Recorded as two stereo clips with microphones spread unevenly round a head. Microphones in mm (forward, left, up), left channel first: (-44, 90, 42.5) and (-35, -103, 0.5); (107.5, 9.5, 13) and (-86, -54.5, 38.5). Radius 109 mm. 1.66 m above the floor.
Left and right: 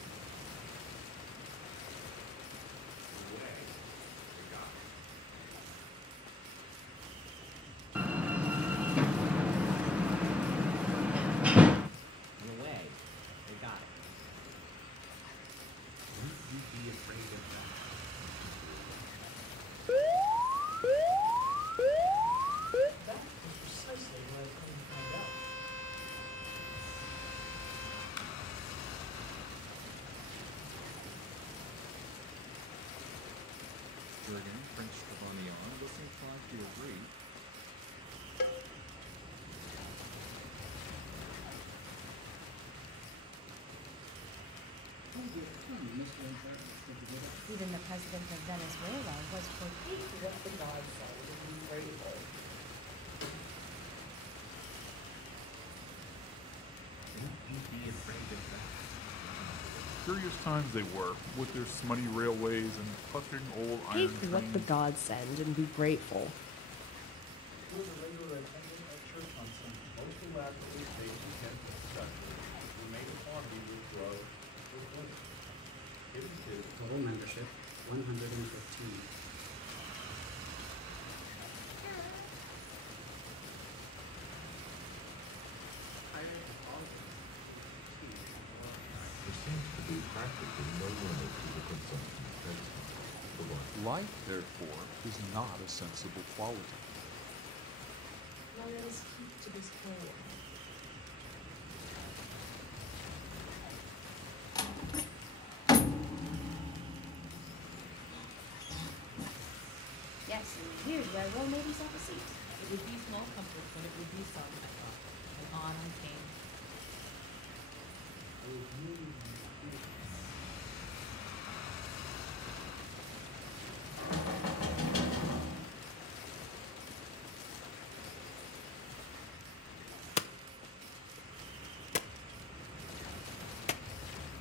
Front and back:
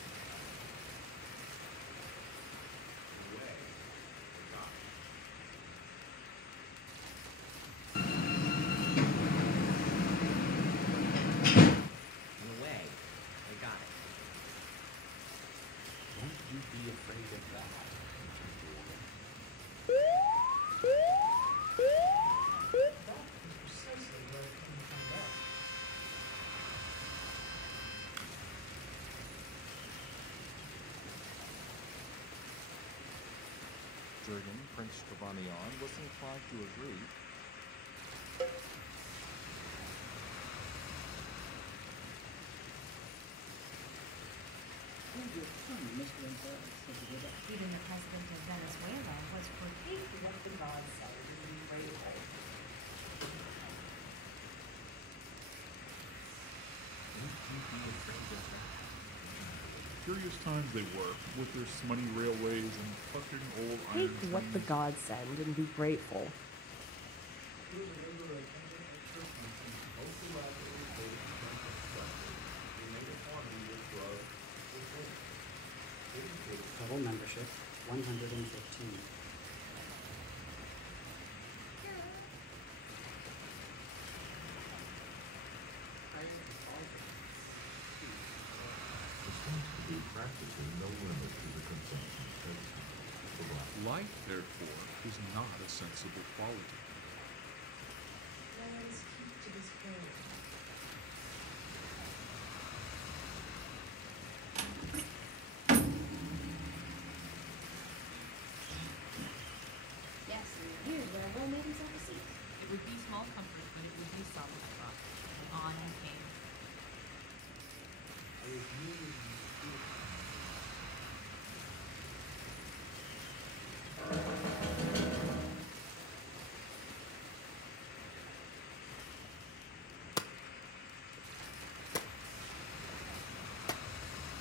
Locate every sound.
3.1 s a man speaking: 45° left, 4 m
8.0 s a door slam: 15° left, 0.5 m
12.4 s a man speaking: 20° right, 1.3 m
16.1 s a man speaking: 50° right, 1.5 m
19.9 s an alarm: 15° right, 0.7 m
23.0 s a woman speaking: 115° left, 8.5 m
24.9 s a violin: 25° left, 5.5 m
28.2 s a clap: 160° left, 3.5 m
34.2 s a man speaking: 50° right, 0.7 m
38.4 s a cowbell: 130° left, 1.7 m
45.1 s a man speaking: 50° right, 3.5 m
47.5 s a woman speaking: 160° right, 1.2 m
49.8 s a woman speaking: 10° left, 6 m
53.2 s a snare drum: 55° left, 3 m
57.1 s a man speaking: 55° left, 2.5 m
60.1 s a man speaking: 155° left, 0.8 m
63.9 s a woman speaking: 100° left, 0.6 m
67.7 s a man speaking: 145° left, 5 m
69.9 s a man speaking: 125° left, 5.5 m
76.8 s a man speaking: 45° right, 1.9 m
81.8 s a child speaking: 65° left, 1.2 m
86.1 s a man speaking: 65° left, 3 m
89.2 s a man speaking: 130° left, 7 m
93.7 s a man speaking: 165° right, 0.8 m
98.5 s a woman speaking: 140° left, 7 m
104.5 s a door slam: 150° left, 1.4 m
110.3 s a woman speaking: 130° left, 4.5 m
112.6 s a woman speaking: 30° left, 1.8 m
118.4 s a man speaking: 20° right, 4.5 m
124.0 s knocking: 100° left, 5 m
130.2 s hammering: 90° left, 0.6 m